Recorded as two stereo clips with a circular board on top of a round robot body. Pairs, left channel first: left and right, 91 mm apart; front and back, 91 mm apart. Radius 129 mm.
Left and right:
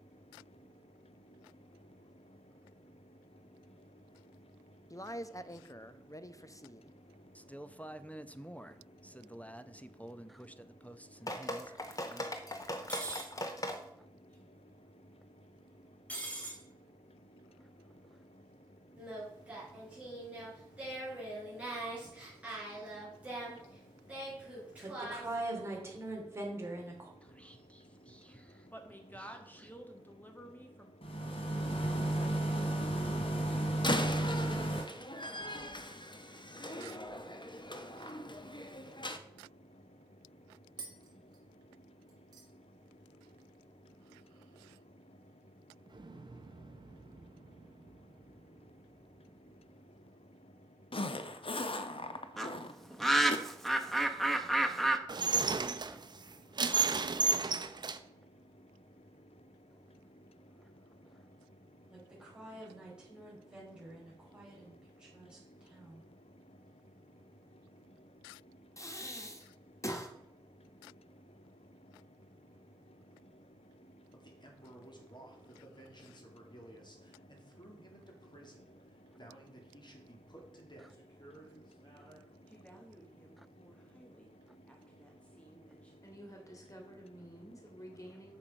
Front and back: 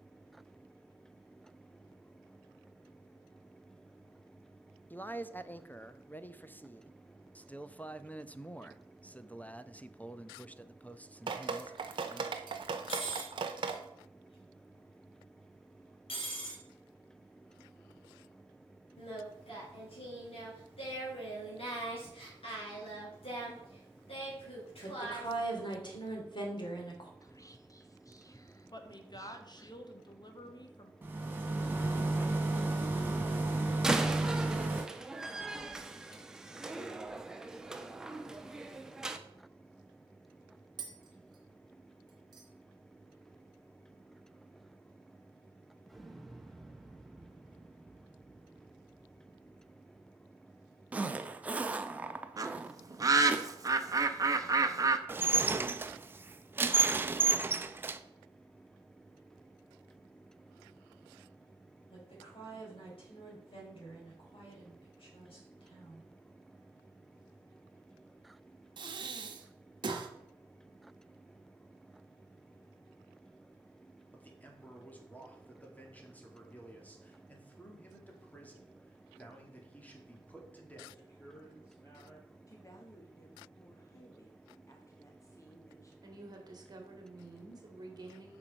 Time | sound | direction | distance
4.9 | a man speaking | 60° left | 0.7 m
7.3 | a man speaking | 45° left | 0.6 m
11.3 | dripping | 145° left | 0.5 m
12.9 | cutlery clinking | 15° left | 2 m
19.0 | singing | 15° right | 4.5 m
24.8 | a woman speaking | 30° right | 2.5 m
27.2 | whispering | 20° left | 1.0 m
28.7 | a woman speaking | 25° left | 1.4 m
31.0 | a rattle | 110° left | 0.8 m
33.8 | a door slam | 95° left | 0.9 m
40.8 | tapping | 135° right | 0.6 m
45.9 | an explosion | 90° right | 1.0 m
50.9 | a zipper | 105° left | 0.6 m
52.4 | a bird | 175° left | 1.0 m
55.1 | dishes clattering | 115° right | 0.7 m
61.9 | a woman speaking | 10° right | 4.5 m
68.8 | breathing | 145° left | 1.1 m
74.1 | a man speaking | 70° left | 2 m
80.9 | a man speaking | 55° left | 2 m
82.5 | a woman speaking | 20° left | 1.3 m
86.0 | a woman speaking | 140° left | 2 m